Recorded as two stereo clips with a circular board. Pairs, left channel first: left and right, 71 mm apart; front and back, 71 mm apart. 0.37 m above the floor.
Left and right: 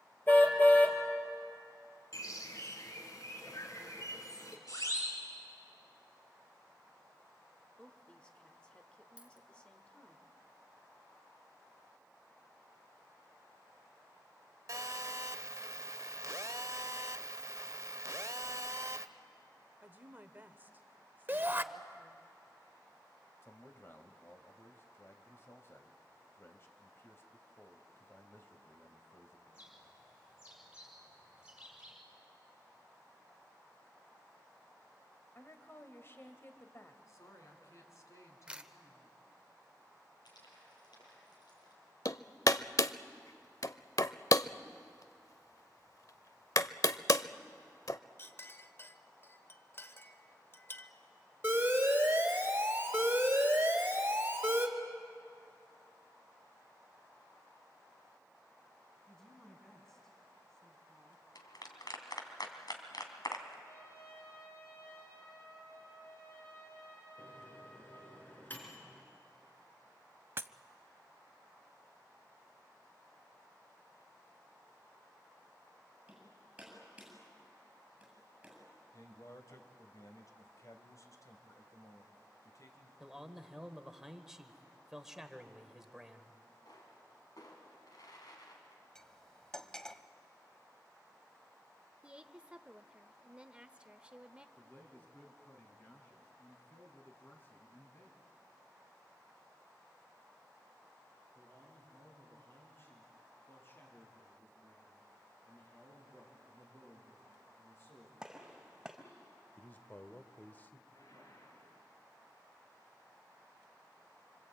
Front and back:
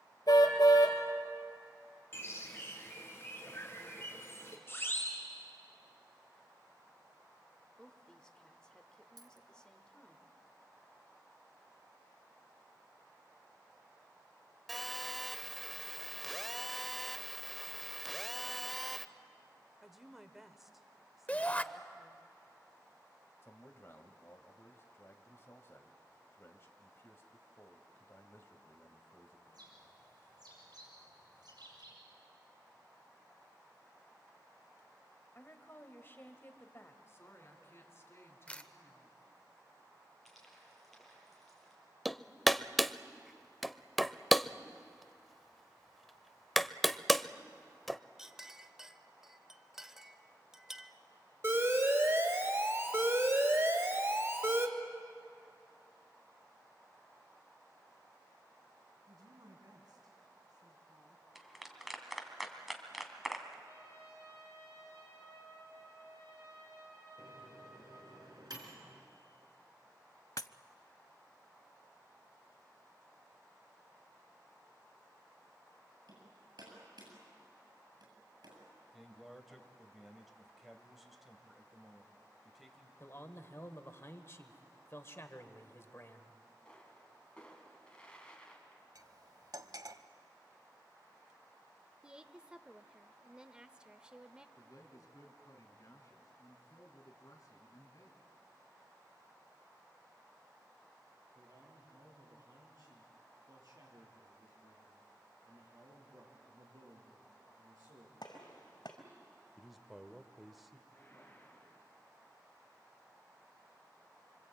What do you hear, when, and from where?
0.3 s a car horn: 25° left, 3.5 m
2.1 s a bird: 55° left, 3.5 m
4.7 s a siren: 55° left, 6 m
7.8 s a woman speaking: 55° left, 1.4 m
9.2 s a dropped coin: 160° right, 1.2 m
14.7 s a phone buzzing: 90° right, 0.8 m
19.8 s a woman speaking: 100° right, 1.1 m
21.3 s a shout: 55° right, 1.1 m
23.4 s a man speaking: 45° left, 1.7 m
29.5 s a bird: 165° right, 7 m
35.4 s a woman speaking: 50° left, 2.0 m
37.1 s a woman speaking: 55° left, 4 m
38.5 s a camera shutter: 40° right, 1.0 m
40.2 s frying: 90° left, 8 m
42.0 s hammering: 90° left, 0.6 m
48.2 s a clink: 105° left, 0.9 m
51.4 s an alarm: 140° right, 2 m
59.1 s a woman speaking: 175° left, 3.5 m
61.4 s a clap: 95° left, 2.5 m
63.6 s a trumpet: 140° left, 8.5 m
67.2 s a microwave: 155° left, 4.5 m
70.4 s breaking glass: 35° right, 0.6 m
76.1 s hammering: 165° right, 7.5 m
78.9 s a man speaking: 95° left, 2 m
83.0 s a man speaking: 10° right, 1.8 m
86.7 s a pop: 75° left, 3.5 m
89.0 s cutlery clinking: 170° left, 1.0 m
92.0 s a woman speaking: 130° right, 0.8 m
94.6 s a man speaking: 35° left, 3 m
101.3 s a man speaking: 145° left, 8 m
108.2 s a gunshot: 10° right, 4.5 m
109.6 s a man speaking: 100° left, 1.2 m
110.9 s a whoosh: 65° left, 4.5 m